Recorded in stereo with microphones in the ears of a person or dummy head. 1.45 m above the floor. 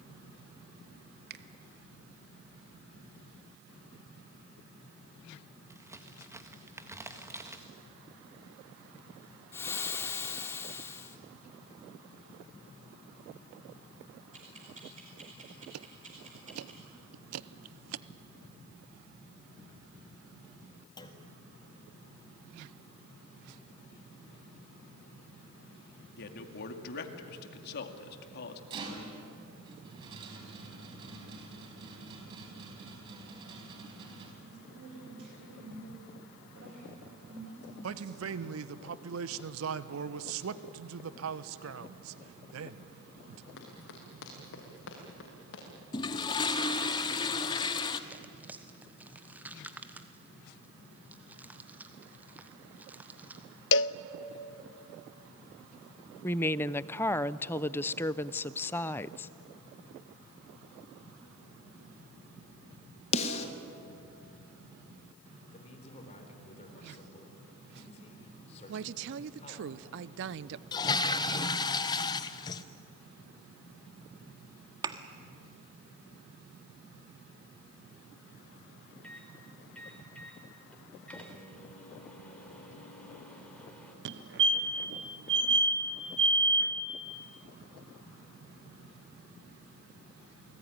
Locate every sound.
1.3 s a finger snap: 50° right (ahead or behind), 1.2 m
5.7 s a crack: 15° right (ahead or behind), 1.5 m
9.5 s frying: 15° left (ahead or behind), 1.7 m
14.3 s ticking: 40° right (ahead or behind), 4.5 m
15.7 s ticking: 85° right, 0.6 m
21.0 s a clunk: 25° left (ahead or behind), 1.7 m
26.2 s a man speaking: 60° left (ahead or behind), 2.5 m
28.7 s a rattle: 25° right (ahead or behind), 5 m
34.4 s a woman speaking: 80° right, 9 m
37.8 s a man speaking: 75° right (ahead or behind), 1.2 m
43.6 s running footsteps: 70° left (ahead or behind), 5.5 m; by 45.6 s 75° left (ahead or behind), 7 m
45.9 s a toilet flushing: 30° left (ahead or behind), 1.5 m
48.1 s tearing paper: 10° right (ahead or behind), 1.0 m
53.7 s a cowbell: 70° left (ahead or behind), 0.6 m
56.2 s a woman speaking: 15° left (ahead or behind), 0.5 m
63.1 s a snare drum: 40° left (ahead or behind), 1.8 m
65.5 s a man speaking: 40° left (ahead or behind), 4 m
68.7 s a woman speaking: 65° right (ahead or behind), 0.8 m
70.7 s a toilet flushing: 25° left (ahead or behind), 1.0 m
74.8 s a thud: 20° right (ahead or behind), 1.4 m
79.0 s a microwave: 5° left (ahead or behind), 3.5 m
84.0 s a fire alarm: 60° right (ahead or behind), 1.2 m